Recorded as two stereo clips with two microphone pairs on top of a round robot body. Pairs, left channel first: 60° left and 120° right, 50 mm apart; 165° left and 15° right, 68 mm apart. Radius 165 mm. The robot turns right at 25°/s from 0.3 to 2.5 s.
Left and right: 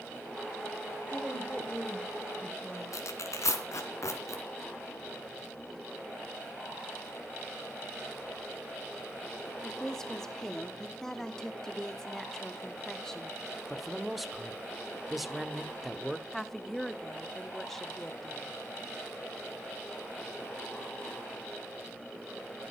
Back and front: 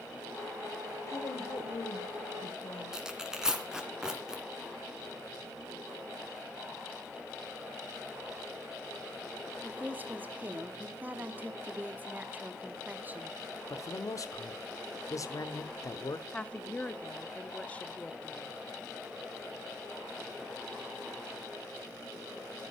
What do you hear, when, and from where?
1.1 s a woman speaking: 125° left, 3 m; by 3.0 s 160° left, 3 m
2.9 s tearing paper: 70° left, 3 m
9.6 s a woman speaking: 5° left, 1.5 m
13.7 s a man speaking: 150° left, 1.3 m
16.3 s a woman speaking: 130° left, 1.0 m